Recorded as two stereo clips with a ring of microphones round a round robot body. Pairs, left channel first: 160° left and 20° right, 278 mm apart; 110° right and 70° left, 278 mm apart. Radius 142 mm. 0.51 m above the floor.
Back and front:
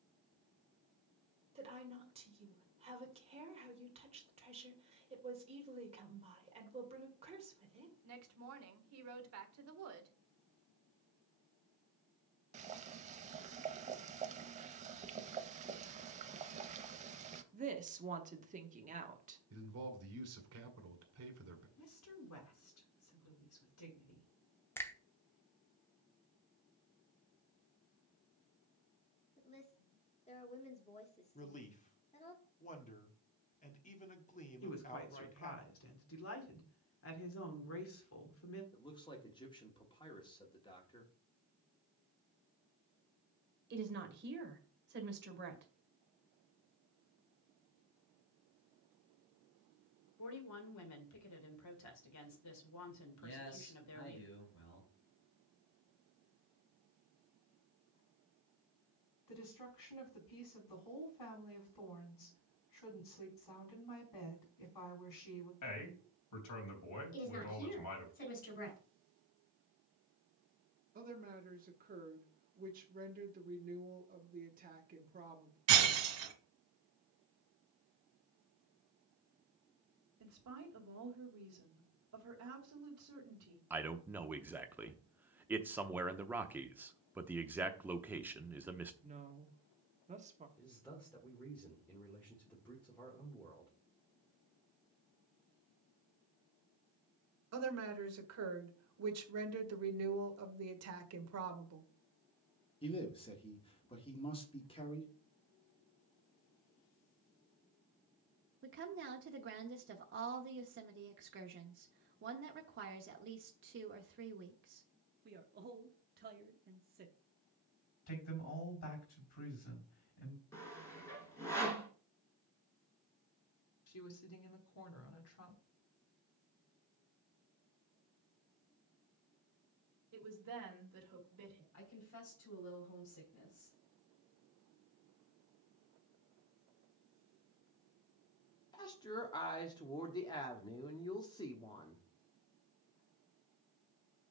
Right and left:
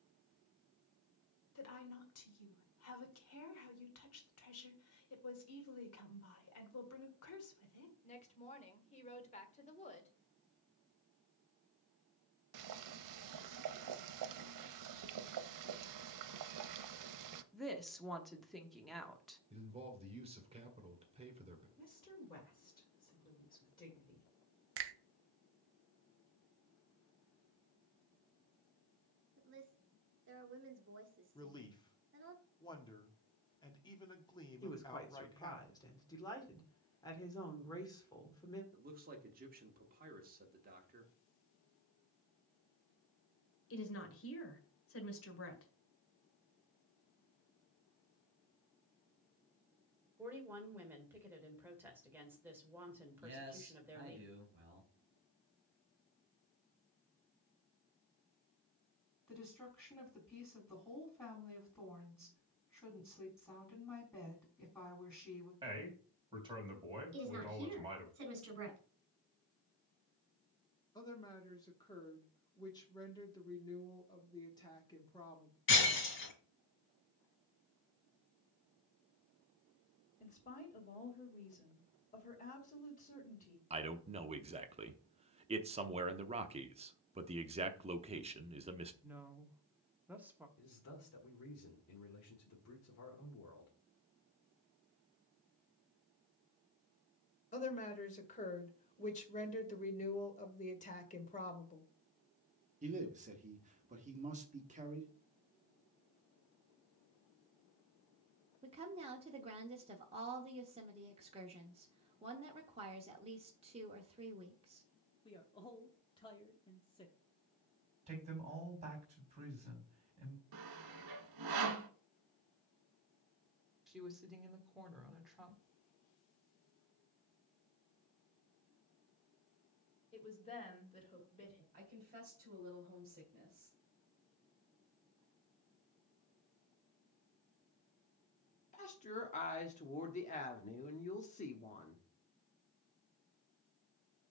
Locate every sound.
1.6 s a woman speaking: 90° right, 2 m
8.0 s a woman speaking: 50° right, 1.3 m
12.5 s boiling: 45° left, 0.6 m
17.5 s a woman speaking: 25° right, 1.1 m
19.5 s a man speaking: straight ahead, 1.9 m
21.8 s a woman speaking: 175° left, 2.5 m
24.8 s a finger snap: 80° left, 0.6 m
29.4 s a woman speaking: 95° left, 1.5 m
31.4 s a man speaking: 170° right, 1.2 m
34.6 s a woman speaking: 175° left, 1.8 m
38.7 s a man speaking: 95° left, 1.3 m
43.7 s a woman speaking: 75° right, 1.9 m
50.2 s a woman speaking: 150° left, 2 m
53.2 s a man speaking: 115° left, 3.5 m
59.3 s a woman speaking: 165° left, 4 m
65.6 s a man speaking: 140° left, 3 m
67.1 s a woman speaking: 110° left, 3 m
71.0 s a woman speaking: 50° right, 1.3 m
75.7 s breaking glass: 65° right, 1.8 m
80.2 s a woman speaking: 55° right, 2 m
83.7 s a man speaking: 50° left, 0.7 m
89.0 s a woman speaking: 10° right, 1.1 m
90.6 s a man speaking: 120° right, 1.6 m
97.5 s a woman speaking: 50° right, 1.5 m
102.8 s a man speaking: 105° left, 1.4 m
108.6 s a woman speaking: 5° left, 1.0 m
115.2 s a man speaking: 50° right, 0.9 m
118.1 s a man speaking: 135° left, 3.5 m
120.5 s sawing: 75° left, 1.1 m
123.9 s a woman speaking: 155° left, 1.4 m
130.1 s a woman speaking: 45° right, 2 m
131.7 s a woman speaking: 125° left, 3 m
138.7 s a woman speaking: 145° right, 1.0 m